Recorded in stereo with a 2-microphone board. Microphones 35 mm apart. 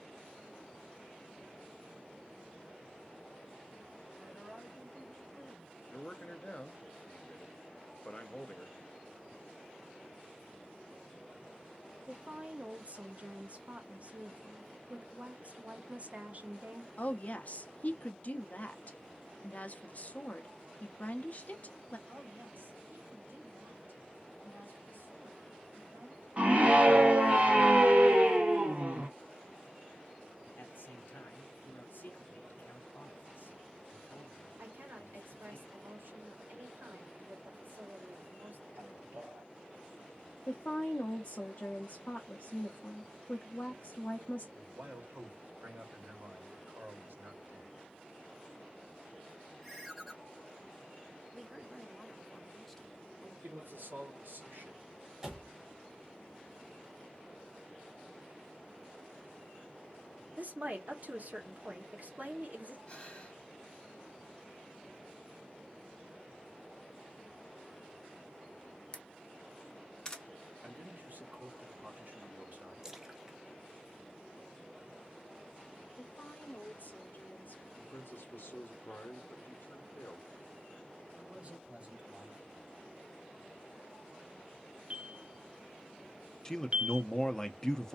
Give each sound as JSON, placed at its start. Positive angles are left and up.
{"t": 4.2, "sound": "a woman speaking", "side_deg": 5, "distance_m": 1.4}
{"t": 5.9, "sound": "a man speaking", "side_deg": 30, "distance_m": 0.5}
{"t": 12.1, "sound": "a woman speaking", "side_deg": -40, "distance_m": 0.6}
{"t": 17.0, "sound": "a woman speaking", "side_deg": 45, "distance_m": 0.5}
{"t": 22.1, "sound": "a woman speaking", "side_deg": -65, "distance_m": 1.6}
{"t": 26.4, "sound": "a scream", "side_deg": -40, "distance_m": 0.9}
{"t": 30.6, "sound": "a man speaking", "side_deg": 75, "distance_m": 1.0}
{"t": 34.6, "sound": "a woman speaking", "side_deg": -65, "distance_m": 1.5}
{"t": 38.7, "sound": "a man speaking", "side_deg": -75, "distance_m": 1.5}
{"t": 40.5, "sound": "a woman speaking", "side_deg": 45, "distance_m": 0.5}
{"t": 44.5, "sound": "a man speaking", "side_deg": -60, "distance_m": 1.1}
{"t": 49.6, "sound": "a ringtone", "side_deg": -5, "distance_m": 1.2}
{"t": 51.3, "sound": "a woman speaking", "side_deg": 10, "distance_m": 0.7}
{"t": 53.4, "sound": "a man speaking", "side_deg": -65, "distance_m": 1.4}
{"t": 55.2, "sound": "a door slam", "side_deg": -15, "distance_m": 0.9}
{"t": 60.4, "sound": "a woman speaking", "side_deg": -50, "distance_m": 1.0}
{"t": 62.9, "sound": "breathing", "side_deg": 25, "distance_m": 1.2}
{"t": 68.9, "sound": "a camera shutter", "side_deg": 15, "distance_m": 0.7}
{"t": 70.6, "sound": "a man speaking", "side_deg": -50, "distance_m": 1.5}
{"t": 72.8, "sound": "a splash", "side_deg": -10, "distance_m": 0.6}
{"t": 76.0, "sound": "a woman speaking", "side_deg": 50, "distance_m": 0.8}
{"t": 77.8, "sound": "a man speaking", "side_deg": 60, "distance_m": 0.8}
{"t": 81.2, "sound": "a man speaking", "side_deg": -30, "distance_m": 1.5}
{"t": 84.9, "sound": "a bell", "side_deg": -30, "distance_m": 0.7}
{"t": 86.5, "sound": "a man speaking", "side_deg": 15, "distance_m": 0.5}